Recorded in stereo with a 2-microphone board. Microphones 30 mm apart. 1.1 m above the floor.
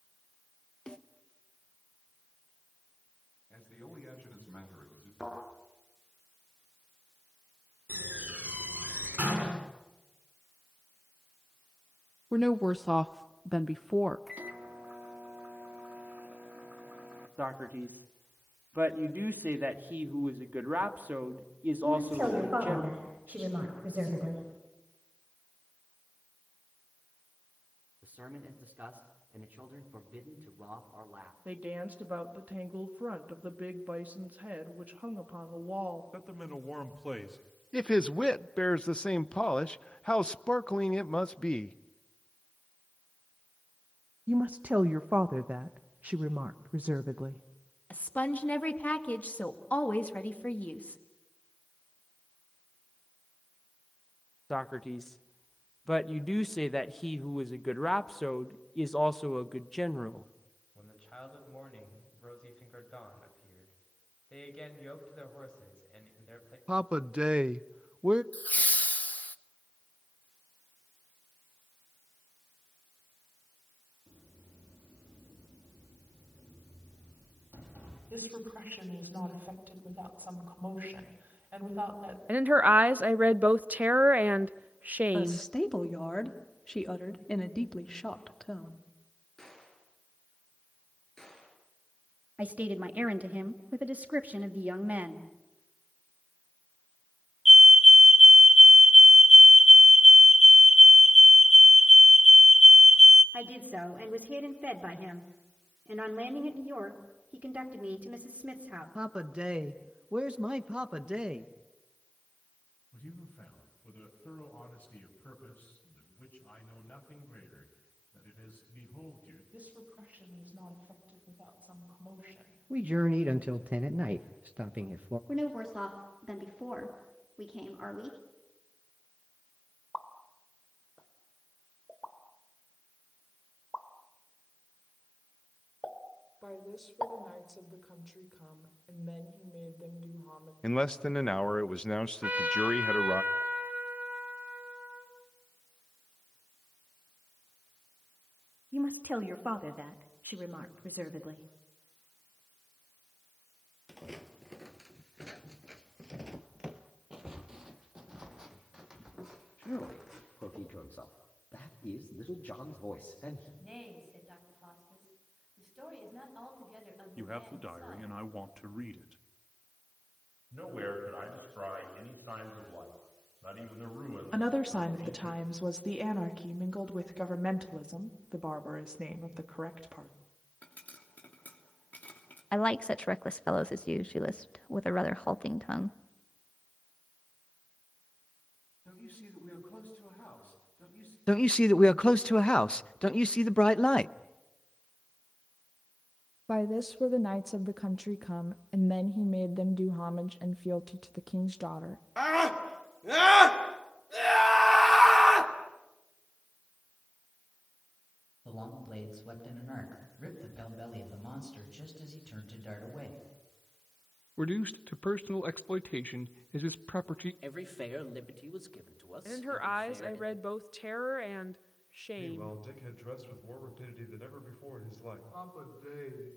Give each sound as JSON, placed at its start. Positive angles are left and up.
{"t": 0.9, "sound": "a snare drum", "side_deg": 35, "distance_m": 1.3}
{"t": 3.5, "sound": "a man speaking", "side_deg": 55, "distance_m": 8.0}
{"t": 5.2, "sound": "a thud", "side_deg": 10, "distance_m": 9.5}
{"t": 7.9, "sound": "a door slam", "side_deg": -85, "distance_m": 7.5}
{"t": 12.3, "sound": "a woman speaking", "side_deg": 5, "distance_m": 0.6}
{"t": 14.3, "sound": "a microwave", "side_deg": -75, "distance_m": 1.8}
{"t": 17.4, "sound": "a man speaking", "side_deg": -85, "distance_m": 1.8}
{"t": 21.8, "sound": "a woman speaking", "side_deg": -70, "distance_m": 6.5}
{"t": 28.0, "sound": "a man speaking", "side_deg": -80, "distance_m": 2.5}
{"t": 31.4, "sound": "a woman speaking", "side_deg": -65, "distance_m": 1.5}
{"t": 36.1, "sound": "a man speaking", "side_deg": -10, "distance_m": 2.0}
{"t": 37.7, "sound": "a man speaking", "side_deg": 35, "distance_m": 0.8}
{"t": 44.3, "sound": "a woman speaking", "side_deg": -65, "distance_m": 0.8}
{"t": 47.9, "sound": "a woman speaking", "side_deg": 65, "distance_m": 2.0}
{"t": 54.5, "sound": "a man speaking", "side_deg": 10, "distance_m": 1.1}
{"t": 60.8, "sound": "a man speaking", "side_deg": 25, "distance_m": 5.0}
{"t": 66.7, "sound": "a man speaking", "side_deg": -40, "distance_m": 0.6}
{"t": 68.3, "sound": "laughter", "side_deg": 60, "distance_m": 0.9}
{"t": 74.1, "sound": "a sliding door", "side_deg": -80, "distance_m": 8.0}
{"t": 78.1, "sound": "a woman speaking", "side_deg": -80, "distance_m": 5.0}
{"t": 82.3, "sound": "a woman speaking", "side_deg": -70, "distance_m": 0.6}
{"t": 85.1, "sound": "a woman speaking", "side_deg": 25, "distance_m": 1.9}
{"t": 89.4, "sound": "a gunshot", "side_deg": 15, "distance_m": 5.5}
{"t": 92.4, "sound": "a woman speaking", "side_deg": -60, "distance_m": 2.0}
{"t": 97.5, "sound": "a fire alarm", "side_deg": -5, "distance_m": 1.1}
{"t": 103.3, "sound": "a woman speaking", "side_deg": -65, "distance_m": 3.0}
{"t": 109.0, "sound": "a man speaking", "side_deg": -35, "distance_m": 1.2}
{"t": 112.9, "sound": "a man speaking", "side_deg": 70, "distance_m": 6.5}
{"t": 119.5, "sound": "a woman speaking", "side_deg": -55, "distance_m": 7.0}
{"t": 122.7, "sound": "a man speaking", "side_deg": -60, "distance_m": 1.1}
{"t": 125.3, "sound": "a woman speaking", "side_deg": -20, "distance_m": 3.0}
{"t": 129.9, "sound": "a pop", "side_deg": 40, "distance_m": 2.5}
{"t": 136.4, "sound": "a woman speaking", "side_deg": 0, "distance_m": 3.0}
{"t": 140.6, "sound": "a man speaking", "side_deg": 30, "distance_m": 0.9}
{"t": 142.2, "sound": "a trumpet", "side_deg": -65, "distance_m": 5.5}
{"t": 148.7, "sound": "a woman speaking", "side_deg": -65, "distance_m": 2.0}
{"t": 153.9, "sound": "footsteps", "side_deg": -5, "distance_m": 1.5}
{"t": 159.6, "sound": "a man speaking", "side_deg": 80, "distance_m": 2.5}
{"t": 163.6, "sound": "a woman speaking", "side_deg": -15, "distance_m": 8.0}
{"t": 167.2, "sound": "a man speaking", "side_deg": -20, "distance_m": 1.4}
{"t": 170.5, "sound": "a man speaking", "side_deg": -60, "distance_m": 6.5}
{"t": 174.3, "sound": "a woman speaking", "side_deg": -25, "distance_m": 1.4}
{"t": 180.6, "sound": "a pop", "side_deg": 75, "distance_m": 3.0}
{"t": 182.5, "sound": "a woman speaking", "side_deg": 35, "distance_m": 0.8}
{"t": 188.8, "sound": "a man speaking", "side_deg": 65, "distance_m": 7.5}
{"t": 191.3, "sound": "a man speaking", "side_deg": 30, "distance_m": 0.7}
{"t": 196.5, "sound": "a woman speaking", "side_deg": 0, "distance_m": 0.7}
{"t": 202.2, "sound": "a scream", "side_deg": 0, "distance_m": 3.0}
{"t": 208.4, "sound": "a man speaking", "side_deg": 15, "distance_m": 8.0}
{"t": 214.4, "sound": "a man speaking", "side_deg": 50, "distance_m": 0.7}
{"t": 217.4, "sound": "a man speaking", "side_deg": 5, "distance_m": 2.5}
{"t": 219.2, "sound": "a woman speaking", "side_deg": 0, "distance_m": 0.7}
{"t": 222.2, "sound": "a man speaking", "side_deg": 20, "distance_m": 4.5}
{"t": 225.3, "sound": "a man speaking", "side_deg": -80, "distance_m": 4.5}